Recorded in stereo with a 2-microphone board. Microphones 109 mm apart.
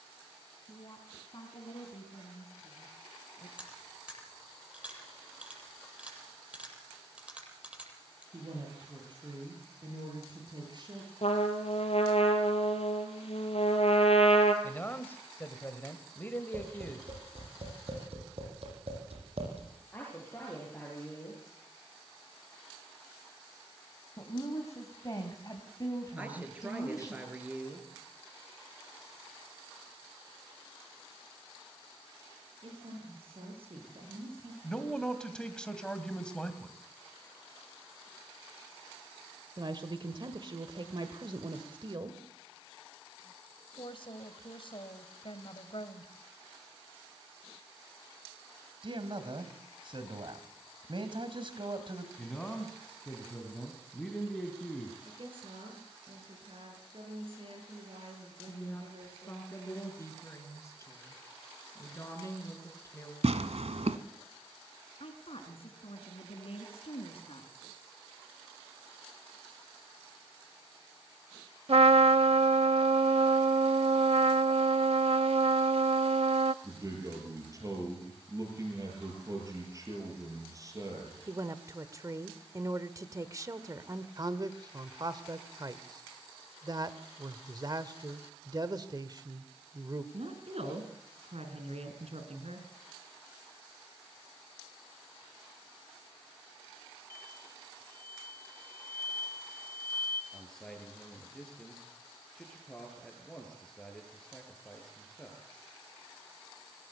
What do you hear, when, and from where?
0.7 s a woman speaking: 30° left (ahead or behind), 4 m; by 3.5 s 50° left (ahead or behind), 6 m
3.6 s cutlery clinking: 10° right (ahead or behind), 8 m
8.3 s a woman speaking: 45° right (ahead or behind), 9 m
11.2 s a trumpet: 70° left (ahead or behind), 3 m
14.6 s a man speaking: 20° left (ahead or behind), 1.7 m
16.5 s tapping: 65° right (ahead or behind), 9.5 m
19.9 s a woman speaking: 15° left (ahead or behind), 7 m
24.2 s a woman speaking: 30° left (ahead or behind), 3 m
26.2 s a woman speaking: 15° right (ahead or behind), 6 m
32.6 s a woman speaking: 60° right (ahead or behind), 10 m
34.6 s a man speaking: 10° left (ahead or behind), 2.5 m
39.6 s a woman speaking: 50° right (ahead or behind), 1.5 m
43.8 s a woman speaking: 55° left (ahead or behind), 2.5 m
48.8 s a man speaking: 50° right (ahead or behind), 3 m
52.2 s a man speaking: 5° left (ahead or behind), 3 m
55.0 s a woman speaking: 55° right (ahead or behind), 9 m
58.5 s a woman speaking: 25° left (ahead or behind), 6.5 m
63.2 s tearing paper: 80° right, 1.3 m
65.0 s a woman speaking: 60° left (ahead or behind), 4.5 m
71.7 s a trumpet: 65° right (ahead or behind), 0.6 m
76.6 s a man speaking: 30° right (ahead or behind), 8 m
81.3 s a woman speaking: 30° right (ahead or behind), 1.3 m
84.2 s a man speaking: 40° right (ahead or behind), 1.3 m
90.1 s a woman speaking: 75° right (ahead or behind), 4 m
97.1 s an explosion: 40° right (ahead or behind), 1.6 m
100.3 s a man speaking: 5° left (ahead or behind), 6.5 m